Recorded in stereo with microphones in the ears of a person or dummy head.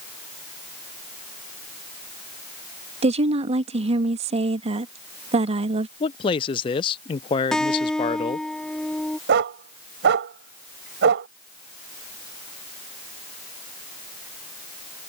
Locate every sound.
3.0 s a woman speaking: 30° right (ahead or behind)
6.0 s a man speaking: 30° left (ahead or behind)
7.5 s a guitar: 5° left (ahead or behind)
9.3 s a dog barking: 60° right (ahead or behind)